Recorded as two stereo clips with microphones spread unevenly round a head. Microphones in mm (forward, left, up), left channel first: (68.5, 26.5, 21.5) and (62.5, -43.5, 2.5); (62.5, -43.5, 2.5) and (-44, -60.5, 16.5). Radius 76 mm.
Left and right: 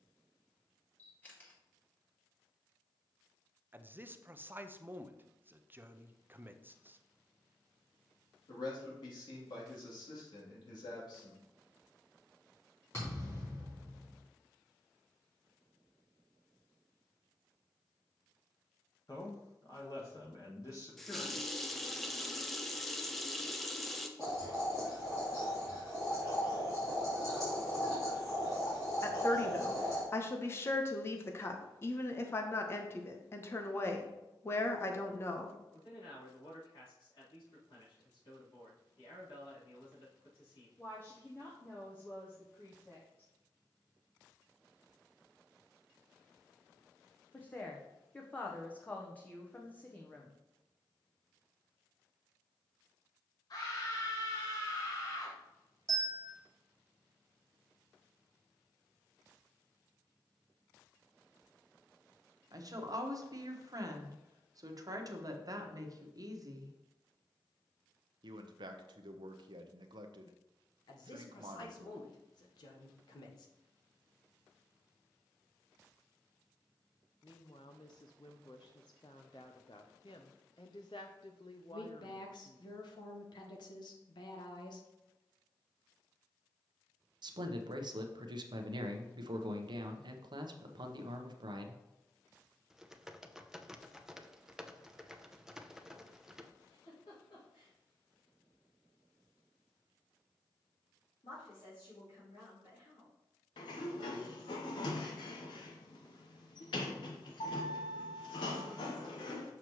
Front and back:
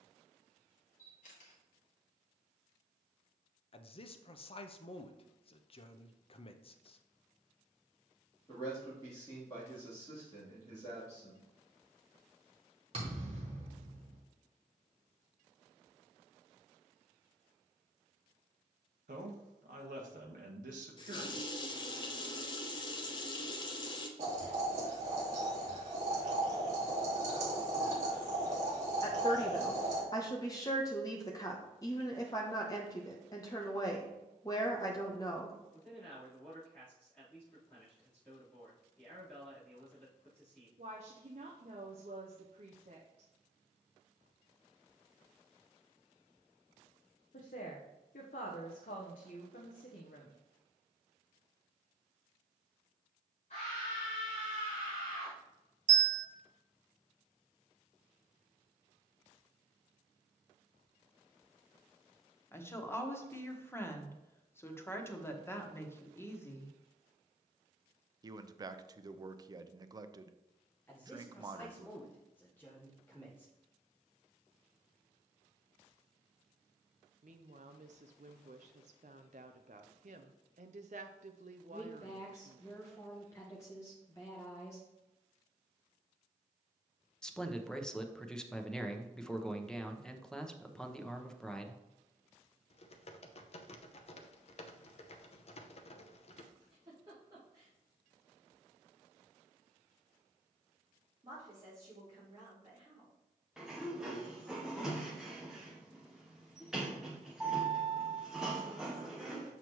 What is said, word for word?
At this precise moment, the journey commences. The rest would be seen by his assistant in his absence. So, I left them and disappeared. At thirty, though, I shall be sure to leave the cup, even if I've not emptied it, and turn away. Where, I don't know. Within an hour, the water casks at least replenished and stowed aboard. The Arabella and the Elizabeth put to sea. Why should he not know as well as the prefect? Lysaire, your father is calling to you from the sitting room. I shall always be your friend, so try to let that make you easy. He went back to the work he had neglected. At this precise moment, the journey commenced. Meanwhile, Missus Wimbush has found out about him and is actively wiring. Weak backs, nerve-formed appendixes, bad eyes. Splendid bracelet produced by veneering before going down and clasped upon the arm of bride. Martha says she will come round, but how?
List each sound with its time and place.
1.0 s a camera shutter: 30° left, 2 m
3.7 s a man speaking: 30° right, 0.8 m
8.5 s a man speaking: 80° left, 3 m
12.9 s a thud: 145° left, 3.5 m
19.1 s a man speaking: 155° left, 1.4 m
21.0 s a running tap: 35° left, 0.7 m
24.2 s boiling: 145° left, 2.5 m
29.0 s a woman speaking: 75° left, 0.9 m
35.7 s a man speaking: 90° left, 3.5 m
40.8 s a woman speaking: 155° left, 0.7 m
47.3 s a woman speaking: 25° left, 1.0 m
53.5 s a scream: 60° left, 1.2 m
55.9 s a bell: 170° right, 1.3 m
62.5 s a woman speaking: 60° right, 1.2 m
68.2 s a man speaking: 115° right, 0.7 m
70.9 s a man speaking: 90° left, 1.1 m
77.2 s a woman speaking: 145° left, 0.5 m
81.7 s a woman speaking: 85° left, 1.4 m
87.2 s a man speaking: 75° right, 0.9 m
92.7 s typing on a keyboard: 15° right, 0.7 m
96.6 s a giggle: 120° left, 2 m
101.2 s a woman speaking: 120° left, 4 m
103.6 s a sliding door: 105° left, 0.9 m